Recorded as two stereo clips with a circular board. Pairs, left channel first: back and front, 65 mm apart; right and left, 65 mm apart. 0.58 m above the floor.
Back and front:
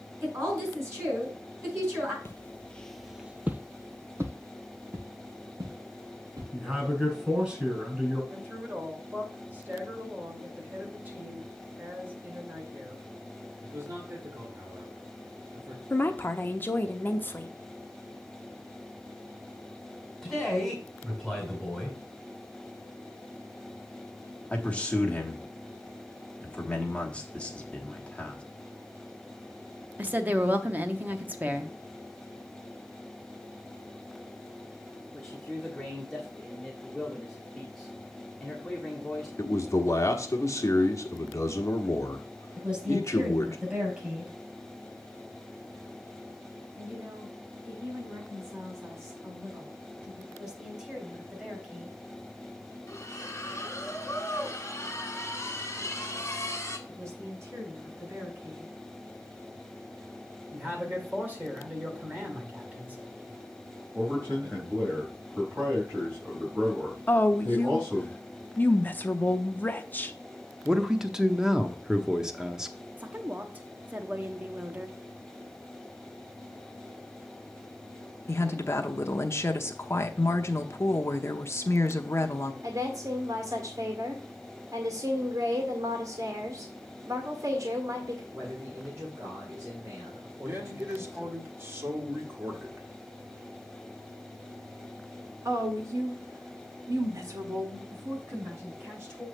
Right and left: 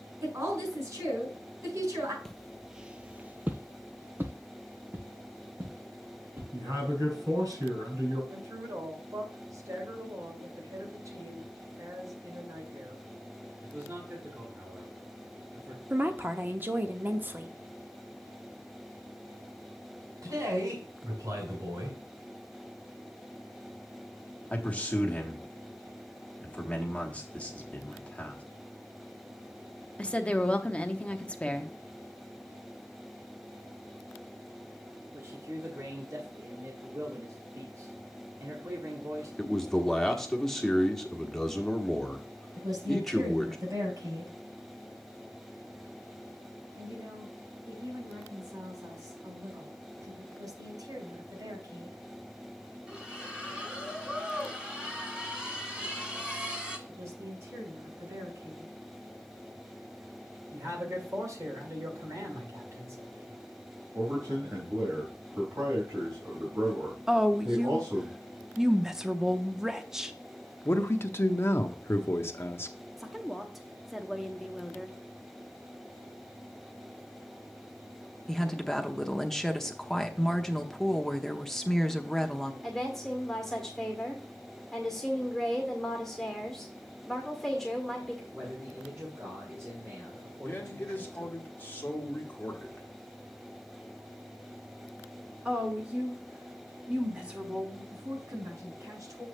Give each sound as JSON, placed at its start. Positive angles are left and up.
{"t": 0.2, "sound": "a woman speaking", "azimuth_deg": 50, "distance_m": 5.0}
{"t": 2.2, "sound": "footsteps", "azimuth_deg": -175, "distance_m": 0.7}
{"t": 6.5, "sound": "a man speaking", "azimuth_deg": 75, "distance_m": 4.0}
{"t": 8.3, "sound": "a woman speaking", "azimuth_deg": 60, "distance_m": 2.0}
{"t": 13.6, "sound": "a man speaking", "azimuth_deg": 30, "distance_m": 2.5}
{"t": 15.9, "sound": "a woman speaking", "azimuth_deg": 135, "distance_m": 0.8}
{"t": 20.2, "sound": "a man speaking", "azimuth_deg": 95, "distance_m": 2.0}
{"t": 24.5, "sound": "a man speaking", "azimuth_deg": -135, "distance_m": 1.2}
{"t": 30.0, "sound": "a woman speaking", "azimuth_deg": -40, "distance_m": 0.7}
{"t": 35.1, "sound": "a man speaking", "azimuth_deg": 95, "distance_m": 1.5}
{"t": 39.4, "sound": "a man speaking", "azimuth_deg": -170, "distance_m": 1.1}
{"t": 42.6, "sound": "a woman speaking", "azimuth_deg": 75, "distance_m": 4.5}
{"t": 46.8, "sound": "a woman speaking", "azimuth_deg": 50, "distance_m": 4.5}
{"t": 50.3, "sound": "a woman speaking", "azimuth_deg": 75, "distance_m": 3.0}
{"t": 52.9, "sound": "a splash", "azimuth_deg": 165, "distance_m": 1.6}
{"t": 56.9, "sound": "a woman speaking", "azimuth_deg": 50, "distance_m": 4.0}
{"t": 60.5, "sound": "a man speaking", "azimuth_deg": 60, "distance_m": 2.0}
{"t": 64.0, "sound": "a man speaking", "azimuth_deg": 50, "distance_m": 3.5}
{"t": 67.1, "sound": "a woman speaking", "azimuth_deg": 165, "distance_m": 0.6}
{"t": 70.7, "sound": "a man speaking", "azimuth_deg": -80, "distance_m": 0.7}
{"t": 73.0, "sound": "a woman speaking", "azimuth_deg": 5, "distance_m": 0.6}
{"t": 78.3, "sound": "a woman speaking", "azimuth_deg": -170, "distance_m": 0.7}
{"t": 82.6, "sound": "a woman speaking", "azimuth_deg": -5, "distance_m": 1.7}
{"t": 88.3, "sound": "a man speaking", "azimuth_deg": 45, "distance_m": 1.8}
{"t": 90.4, "sound": "a man speaking", "azimuth_deg": -40, "distance_m": 1.6}
{"t": 95.5, "sound": "a woman speaking", "azimuth_deg": 20, "distance_m": 1.9}
{"t": 97.9, "sound": "a woman speaking", "azimuth_deg": 55, "distance_m": 4.0}